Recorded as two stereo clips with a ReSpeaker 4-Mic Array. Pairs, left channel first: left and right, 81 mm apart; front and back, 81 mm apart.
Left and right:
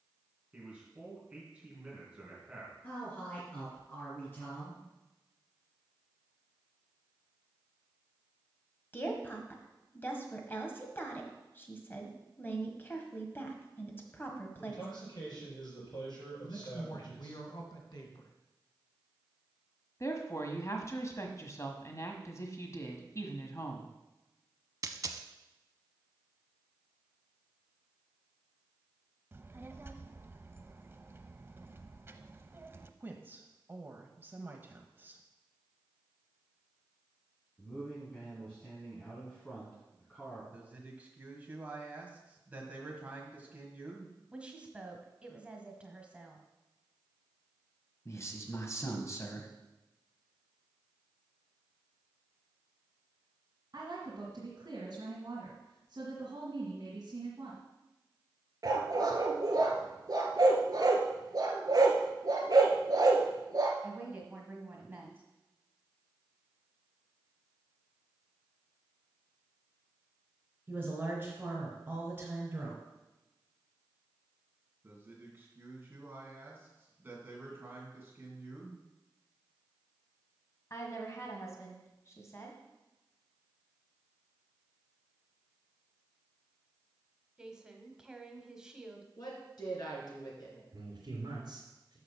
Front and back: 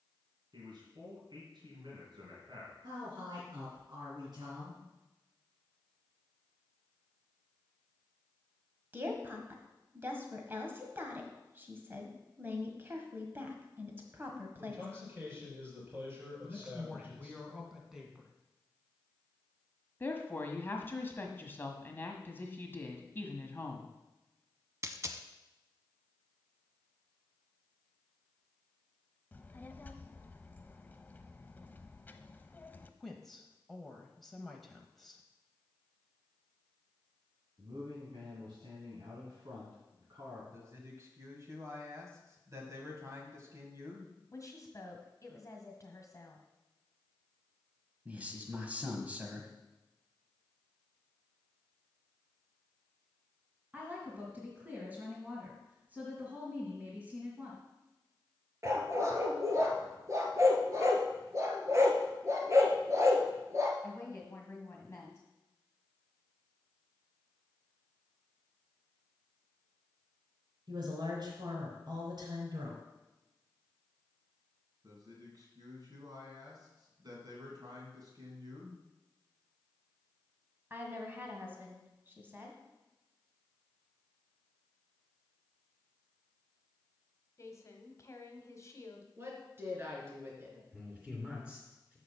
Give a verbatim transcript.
He was full eighteen minutes and a half. How high up are we, Tom? Dear Papa, that's where Elsie thought it, she said, laying it carefully back in its proper place. Intoxication is the pleasure The of next morning, we savages. are up at daybreak. Therefore, you have to respect yourself and act as if you did, even at home. Quints, or semitenths. The moving van was standing out in front. The car. Does it excuse you, I asked, that they were trying to skin you? When she spoke, it was as if to herself. This is my son, sir. I like a book to be clear as running water, so that the whole meaning may be seen at once. I waited, wondering what it meant. He was a large farmer, all the time drunk. Does it excuse you, I asked, that they were trying to skin you? I've never had a husband, she said. Jason, carrying his shield. What did I do with it? In a few months,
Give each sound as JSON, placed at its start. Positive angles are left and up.
{"t": 0.5, "sound": "a man speaking", "azimuth_deg": -165, "distance_m": 3.0}
{"t": 2.8, "sound": "a man speaking", "azimuth_deg": 150, "distance_m": 3.5}
{"t": 8.9, "sound": "a woman speaking", "azimuth_deg": 135, "distance_m": 1.6}
{"t": 14.6, "sound": "a man speaking", "azimuth_deg": 120, "distance_m": 5.0}
{"t": 16.4, "sound": "a man speaking", "azimuth_deg": 100, "distance_m": 2.0}
{"t": 20.0, "sound": "a woman speaking", "azimuth_deg": 55, "distance_m": 1.3}
{"t": 24.8, "sound": "a dropped coin", "azimuth_deg": -130, "distance_m": 0.6}
{"t": 29.3, "sound": "a child speaking", "azimuth_deg": -50, "distance_m": 0.7}
{"t": 33.0, "sound": "a woman speaking", "azimuth_deg": -85, "distance_m": 0.9}
{"t": 37.6, "sound": "a man speaking", "azimuth_deg": 165, "distance_m": 2.5}
{"t": 40.5, "sound": "a man speaking", "azimuth_deg": -155, "distance_m": 1.7}
{"t": 44.3, "sound": "a woman speaking", "azimuth_deg": -20, "distance_m": 1.6}
{"t": 48.0, "sound": "a man speaking", "azimuth_deg": 115, "distance_m": 1.5}
{"t": 53.7, "sound": "a woman speaking", "azimuth_deg": -115, "distance_m": 1.9}
{"t": 58.6, "sound": "a dog barking", "azimuth_deg": -125, "distance_m": 1.5}
{"t": 63.8, "sound": "a woman speaking", "azimuth_deg": -35, "distance_m": 1.7}
{"t": 70.7, "sound": "a woman speaking", "azimuth_deg": -155, "distance_m": 4.0}
{"t": 74.8, "sound": "a man speaking", "azimuth_deg": -155, "distance_m": 3.0}
{"t": 80.7, "sound": "a woman speaking", "azimuth_deg": 125, "distance_m": 2.0}
{"t": 87.4, "sound": "a woman speaking", "azimuth_deg": -15, "distance_m": 1.3}
{"t": 89.2, "sound": "a woman speaking", "azimuth_deg": 120, "distance_m": 3.0}
{"t": 90.7, "sound": "a man speaking", "azimuth_deg": -100, "distance_m": 2.5}